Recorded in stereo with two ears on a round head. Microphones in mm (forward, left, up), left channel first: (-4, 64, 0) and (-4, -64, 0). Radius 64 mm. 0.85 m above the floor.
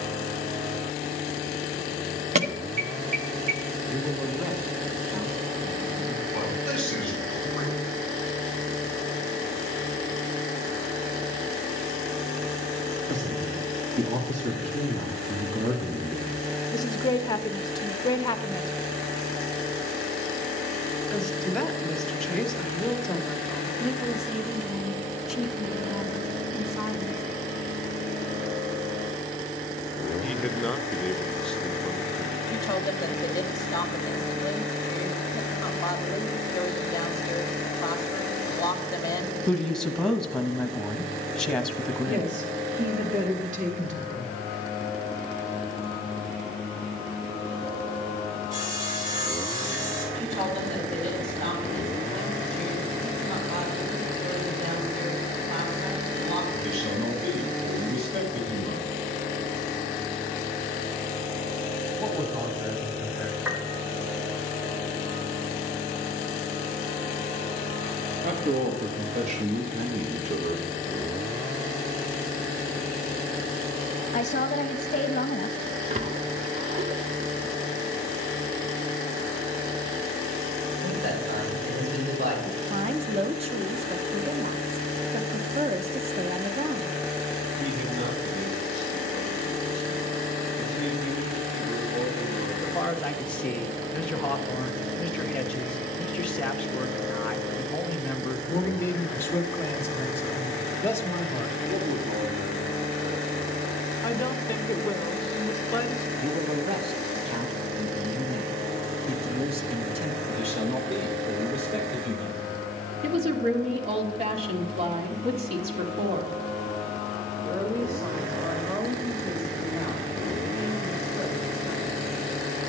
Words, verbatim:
The officer came out from the garden. This is great happiness to me, great happiness. As to that, Mister Chase, I will tell my father. Nicholas even then, chiefly forever, in silence. He had not been able to sleep on the trip. You told them that if they didn't stop him instantly, you would pick them up bodily, carry them downstairs to the classroom, lock them in. Who do you suppose, Bunny, my boy? She asked with a grin. Yes. He had better be taken to them. You told them that if they didn't stop him instantly, you would pick them up bodily, carry them downstairs to the classroom, lock them in. They shall not be. We respect the human. What was on there compared to that? After all, for confession, we're hanging each other. I saw that I had stayed long enough. Since that time, it has been divided. It climbs low trees for food and nuts, but prefers to stay on the ground. He had not been able to sleep on the trip this time. Between him and the fever, all day long. As far as I could see, Mister Hawthorne, Mister Hedges, Mister Sapsworth, and I were the only members. Morgan gave me my Swift clansmates only. Bless my heart. What was on there? I don't think it will, in the slightest. You will arrest the Count and bring him back. He throws an attempt. This shall not be, for we respect the human. It was a roomy, old-fashioned fly with seats for four. The earliest signs are our own complicity now. Being in this present is nothing.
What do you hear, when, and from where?
2.4 s an alarm: 50° right (ahead or behind), 0.9 m
3.9 s a man speaking: 15° right (ahead or behind), 1.1 m
6.3 s a man speaking: 55° right (ahead or behind), 7 m
13.1 s a man speaking: 55° right (ahead or behind), 1.7 m
16.7 s a woman speaking: 25° left (ahead or behind), 0.7 m
21.1 s a woman speaking: 5° left (ahead or behind), 1.3 m
23.8 s a woman speaking: 5° right (ahead or behind), 1.1 m
30.2 s a man speaking: 5° left (ahead or behind), 0.5 m
32.5 s a woman speaking: 25° left (ahead or behind), 1.4 m
39.5 s a woman speaking: 5° left (ahead or behind), 1.2 m
42.1 s a woman speaking: 55° right (ahead or behind), 2.0 m
48.5 s sawing: 55° right (ahead or behind), 4 m
50.1 s a woman speaking: 50° right (ahead or behind), 5.5 m
56.5 s a man speaking: 65° right (ahead or behind), 7 m
62.0 s a man speaking: 25° right (ahead or behind), 2.5 m
63.5 s a piano: 5° right (ahead or behind), 1.4 m
68.2 s a man speaking: 50° right (ahead or behind), 1.2 m
74.1 s a woman speaking: 50° left (ahead or behind), 0.8 m
75.9 s a splash: 45° right (ahead or behind), 0.7 m
80.8 s a man speaking: 60° right (ahead or behind), 4 m
82.5 s a woman speaking: 45° right (ahead or behind), 0.9 m
87.6 s a man speaking: 85° right, 5 m
92.6 s a man speaking: 10° left (ahead or behind), 1.1 m
98.5 s a man speaking: 20° left (ahead or behind), 1.3 m
101.7 s a man speaking: 45° right (ahead or behind), 2.0 m
104.0 s a woman speaking: 20° left (ahead or behind), 0.7 m
106.2 s a man speaking: 40° right (ahead or behind), 1.3 m
110.3 s a man speaking: 45° right (ahead or behind), 3.5 m
113.0 s a woman speaking: 45° right (ahead or behind), 1.8 m
117.4 s a woman speaking: 25° right (ahead or behind), 1.8 m